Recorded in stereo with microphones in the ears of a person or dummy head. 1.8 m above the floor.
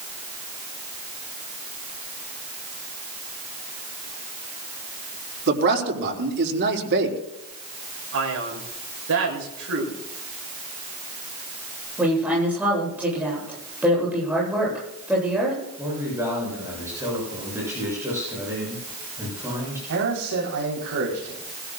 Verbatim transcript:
The breast of mutton is nice bake. Ion, that is true. When you find this hollow, dig it out. But it will be hard work for the earth. What we value about his telephone that she has just got in and finds. Harris said I encouraged him.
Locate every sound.
5.5 s a man speaking: 55° right (ahead or behind), 4 m
8.1 s a man speaking: 70° right (ahead or behind), 7.5 m
12.0 s a woman speaking: 10° right (ahead or behind), 9.5 m
15.8 s a man speaking: 15° right (ahead or behind), 7.5 m
19.9 s a man speaking: 70° right (ahead or behind), 4 m